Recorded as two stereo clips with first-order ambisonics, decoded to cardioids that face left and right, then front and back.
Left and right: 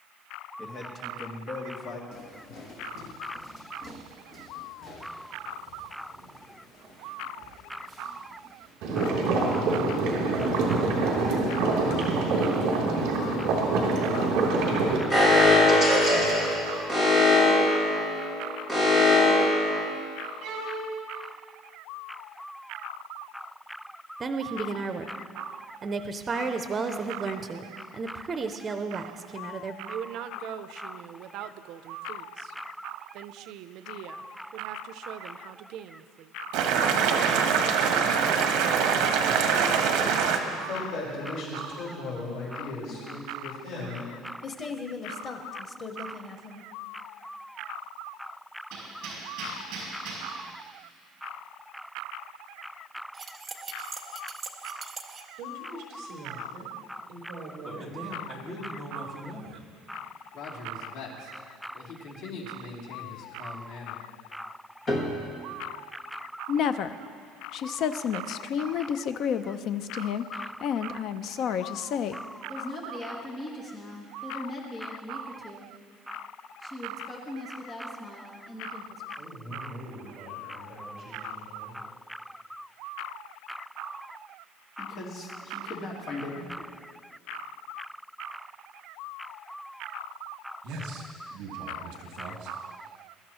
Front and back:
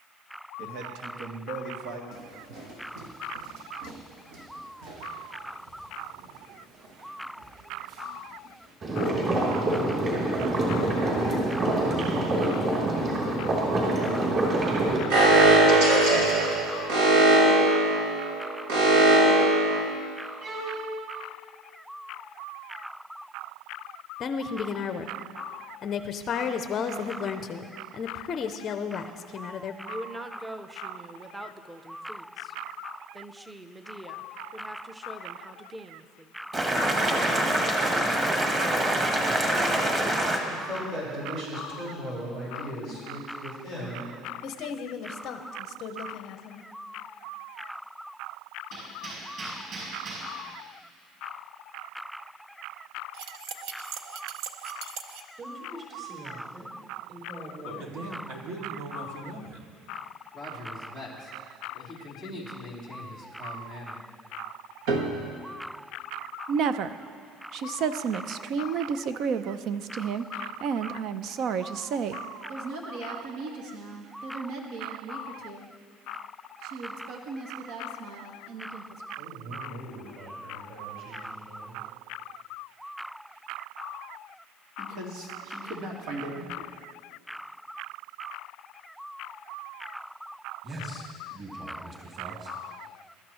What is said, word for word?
It had taken barely five minutes. Then we can begin our work. And they perspired as well as they had learned to, and the prettiest yellow wax came out of their... They would not go, she knew, without the golden fleece. Then she, Medea, would have to show them how to gain the fleece. I felt that delicious turmoil of ideas within. Miss Daisy Wheeler stopped and stood looking at him. Don't you wish to see anything? But Medea, I really know nothing of him. Roger was vexed, but he continued to maintain his calm manner. Never. She said some extremely disagreeable things to him, and I am sorry to say... There's nobody after me just now, better Medby in a week or two. She had spoken this without a smile, and the dimples curled. Because he could not find it. Yes, replied Mister Fox.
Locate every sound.
0.6 s a man speaking: 160° left, 1.3 m; by 2.0 s 150° left, 2.5 m
2.1 s footsteps: 125° left, 3 m; by 8.7 s 165° right, 8 m
8.8 s boiling: 120° right, 3 m
15.1 s an alarm: 170° left, 4.5 m
20.4 s a violin: 130° right, 3.5 m
24.2 s a woman speaking: 35° right, 0.5 m
29.9 s a woman speaking: 100° right, 0.6 m
36.5 s boiling: 110° right, 1.3 m
40.5 s a man speaking: 120° left, 5 m
44.4 s a woman speaking: 35° left, 0.9 m
48.7 s hammering: 130° right, 6.5 m
53.1 s cutlery clinking: 165° right, 0.8 m
55.4 s a woman speaking: 120° right, 4 m
57.6 s a man speaking: 165° left, 2.5 m
60.3 s a man speaking: 95° left, 3 m
64.9 s a piano: 160° left, 1.4 m
66.5 s a woman speaking: 135° left, 0.5 m
72.5 s a woman speaking: 160° left, 1.4 m
79.2 s a man speaking: 170° right, 4 m
84.8 s a man speaking: 150° left, 2 m
90.6 s a man speaking: 120° right, 2.5 m